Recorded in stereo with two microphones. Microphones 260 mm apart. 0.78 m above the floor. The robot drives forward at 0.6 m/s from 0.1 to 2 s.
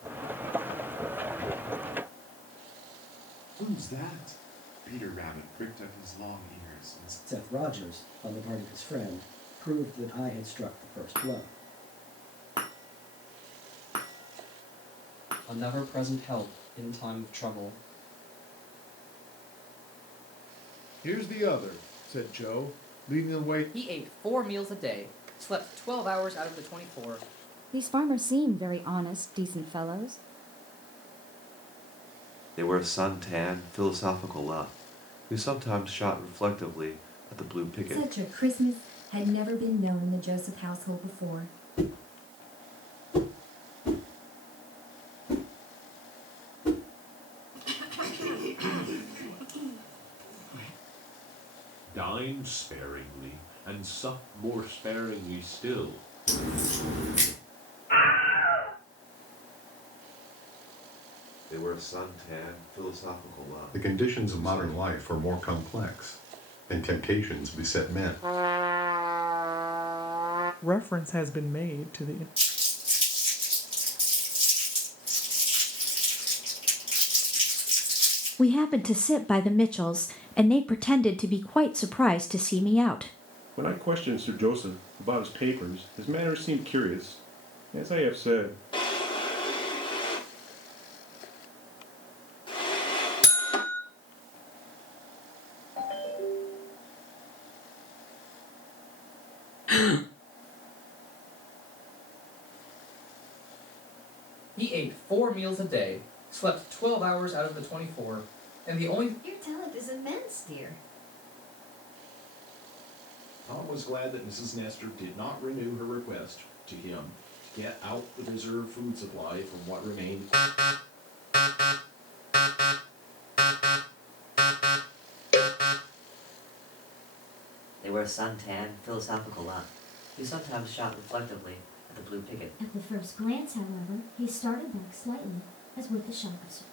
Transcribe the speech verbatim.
Who's that? Peter Rabbit pricked up his long ears. And Seth Rogers, on the part of his friend, proved that I had struck the first blow. A never-present help in time of trouble. Here's the other, said Joe, leading the way. He ate four meals a day, slept twelve hours out of the twenty-four. These farmers seem very honest, decent fellows. They wear a sun-tan, philosophical laugh, who sometimes shot reflectively at the blue picket. Such a Christmas had never been known in the Joseph household before. Dine sparingly, and sup more sparingly still. They wear a sun-tan, philosophical laugh. The conditions of modern life are more complex, and temptations beset men. Reference has been made to the... We happened to sit by the Mitchells, and they pretended to be quite surprised to see me out. When I questioned Sir Joseph about his papers, his manner seemed curious. As I have said... He ate four meals a day, slept twelve hours out of the twenty-four, and the only... Your talent is immense, dear. Tom was glad that Missus Nestor did not renew her request to him to get out the reserve food supply from what remained. They wear a suntan, philosophical laugh, who sometimes shot reflectively at the blue picket. At the first glance, however, he started back slightly, as with a shock of surprise.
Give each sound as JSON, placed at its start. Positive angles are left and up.
{"t": 3.6, "sound": "a man speaking", "side_deg": 35, "distance_m": 2.0}
{"t": 7.3, "sound": "a man speaking", "side_deg": -5, "distance_m": 5.5}
{"t": 11.2, "sound": "a chime", "side_deg": -20, "distance_m": 1.9}
{"t": 15.5, "sound": "a man speaking", "side_deg": 10, "distance_m": 4.5}
{"t": 21.0, "sound": "a man speaking", "side_deg": 35, "distance_m": 1.1}
{"t": 23.7, "sound": "a man speaking", "side_deg": 0, "distance_m": 1.3}
{"t": 27.7, "sound": "a woman speaking", "side_deg": -15, "distance_m": 0.6}
{"t": 32.6, "sound": "a man speaking", "side_deg": 0, "distance_m": 1.4}
{"t": 37.9, "sound": "a woman speaking", "side_deg": -55, "distance_m": 1.4}
{"t": 41.8, "sound": "a whoosh", "side_deg": 5, "distance_m": 5.0}
{"t": 47.5, "sound": "throat clearing", "side_deg": -75, "distance_m": 1.2}
{"t": 51.9, "sound": "a man speaking", "side_deg": -10, "distance_m": 1.7}
{"t": 56.3, "sound": "a crack", "side_deg": 25, "distance_m": 3.0}
{"t": 57.9, "sound": "a scream", "side_deg": 35, "distance_m": 3.0}
{"t": 61.5, "sound": "a man speaking", "side_deg": 25, "distance_m": 3.0}
{"t": 63.7, "sound": "a man speaking", "side_deg": 10, "distance_m": 2.0}
{"t": 68.2, "sound": "a trumpet", "side_deg": -15, "distance_m": 0.7}
{"t": 70.6, "sound": "a woman speaking", "side_deg": 10, "distance_m": 0.5}
{"t": 72.4, "sound": "crumpling", "side_deg": 20, "distance_m": 5.5}
{"t": 78.4, "sound": "a woman speaking", "side_deg": 5, "distance_m": 0.5}
{"t": 83.6, "sound": "a man speaking", "side_deg": -25, "distance_m": 1.1}
{"t": 88.7, "sound": "a drawer", "side_deg": 20, "distance_m": 1.1}
{"t": 93.2, "sound": "a buzzer", "side_deg": 40, "distance_m": 1.9}
{"t": 95.8, "sound": "a ringtone", "side_deg": 25, "distance_m": 2.5}
{"t": 99.7, "sound": "a gasp", "side_deg": 60, "distance_m": 0.7}
{"t": 104.6, "sound": "a man speaking", "side_deg": 10, "distance_m": 3.5}
{"t": 109.2, "sound": "a woman speaking", "side_deg": -10, "distance_m": 4.0}
{"t": 113.5, "sound": "a man speaking", "side_deg": 20, "distance_m": 3.0}
{"t": 120.3, "sound": "an alarm", "side_deg": 35, "distance_m": 2.0}
{"t": 125.3, "sound": "a cowbell", "side_deg": 45, "distance_m": 0.8}
{"t": 127.8, "sound": "a man speaking", "side_deg": 15, "distance_m": 5.5}
{"t": 132.6, "sound": "a woman speaking", "side_deg": 20, "distance_m": 6.0}